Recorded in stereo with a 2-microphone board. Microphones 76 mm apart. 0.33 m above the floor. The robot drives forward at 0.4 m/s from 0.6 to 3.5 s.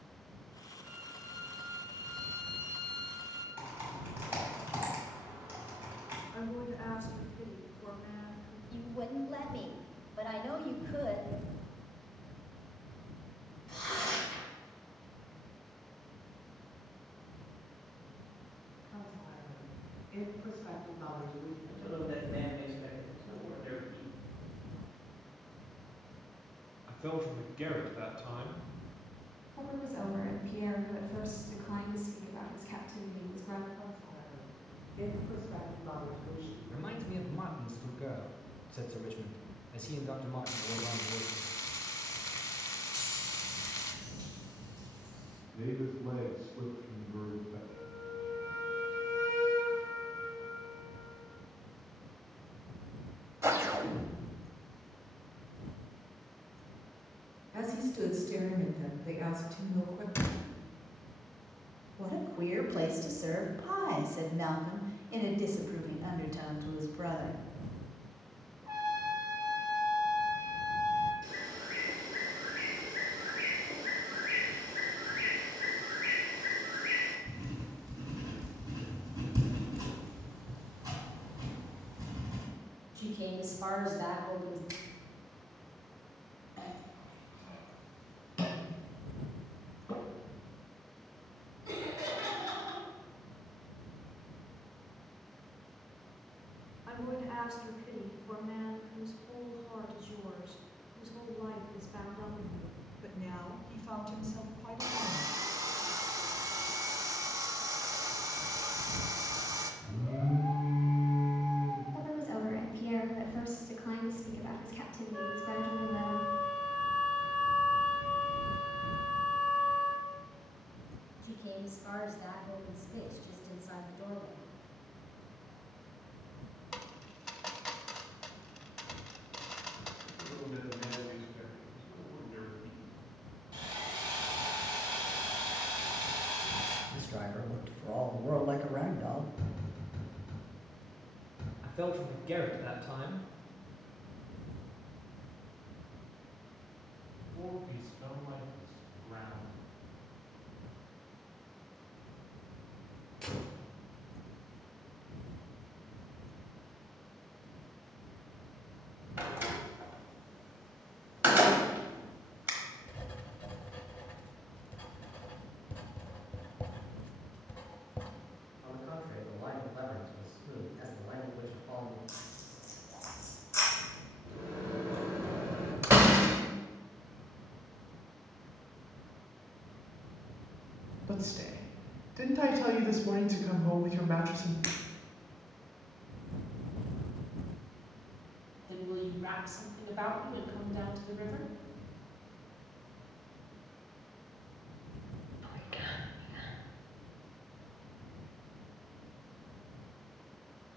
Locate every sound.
0.8 s a violin: 40° right (ahead or behind), 2.0 m; by 3.5 s 30° right (ahead or behind), 2.5 m
3.6 s typing on a keyboard: 30° right (ahead or behind), 2 m
6.3 s a woman speaking: 25° left (ahead or behind), 1.2 m
8.7 s a woman speaking: 5° left (ahead or behind), 1.1 m
13.7 s tearing paper: 5° left (ahead or behind), 2 m
18.8 s a woman speaking: 15° left (ahead or behind), 3.5 m
21.6 s a man speaking: 25° right (ahead or behind), 2.5 m
26.9 s a man speaking: 15° right (ahead or behind), 1.1 m
29.6 s a woman speaking: 25° left (ahead or behind), 2.5 m
33.7 s a woman speaking: 30° left (ahead or behind), 3.5 m
36.7 s a man speaking: 15° left (ahead or behind), 0.8 m
40.5 s frying: 45° left (ahead or behind), 0.6 m
42.9 s a chime: 70° right (ahead or behind), 2.5 m
45.5 s a man speaking: 45° right (ahead or behind), 2.5 m
47.7 s a flute: 40° right (ahead or behind), 1.3 m
53.4 s a whoosh: 35° right (ahead or behind), 0.6 m
57.5 s a woman speaking: 50° right (ahead or behind), 1.7 m
60.1 s a door slam: 30° left (ahead or behind), 0.7 m
62.0 s a woman speaking: 45° right (ahead or behind), 1.3 m
68.7 s a trumpet: 55° right (ahead or behind), 0.6 m
71.2 s a bird: 75° right (ahead or behind), 2 m
77.2 s writing: 50° right (ahead or behind), 3 m
83.0 s a woman speaking: 50° right (ahead or behind), 2 m
84.7 s a finger snap: 50° right (ahead or behind), 1.9 m
86.6 s a clink: 30° left (ahead or behind), 2.5 m
91.7 s laughter: 45° right (ahead or behind), 3 m
96.9 s a woman speaking: 5° right (ahead or behind), 1.1 m
103.0 s a woman speaking: 5° left (ahead or behind), 1.0 m
104.8 s sawing: 50° right (ahead or behind), 0.5 m
109.8 s an alarm: 5° right (ahead or behind), 2.5 m
111.9 s a woman speaking: 20° left (ahead or behind), 1.8 m
115.1 s a flute: 10° right (ahead or behind), 1.1 m
121.2 s a woman speaking: 35° left (ahead or behind), 1.5 m
126.7 s a dropped coin: 5° left (ahead or behind), 0.5 m
130.0 s a man speaking: centre (ahead or behind), 3 m
133.5 s sawing: 80° right, 2.5 m
136.9 s a man speaking: 20° right (ahead or behind), 0.9 m
139.4 s tapping: 15° right (ahead or behind), 3 m
141.6 s a man speaking: 20° right (ahead or behind), 1.0 m
147.3 s a man speaking: 45° right (ahead or behind), 2.5 m
153.2 s a gunshot: 10° left (ahead or behind), 0.9 m
159.2 s a door slam: 25° right (ahead or behind), 1.3 m
162.9 s writing: 25° left (ahead or behind), 0.6 m
168.6 s a man speaking: 70° right (ahead or behind), 3 m
172.1 s tearing paper: 35° left (ahead or behind), 2.5 m
174.3 s a microwave: 30° right (ahead or behind), 3 m
175.8 s a door slam: 35° right (ahead or behind), 1.0 m
181.1 s a woman speaking: 40° right (ahead or behind), 1.3 m
184.6 s breaking glass: 35° left (ahead or behind), 1.5 m
188.7 s a woman speaking: 45° right (ahead or behind), 1.9 m
195.4 s whispering: 25° right (ahead or behind), 1.6 m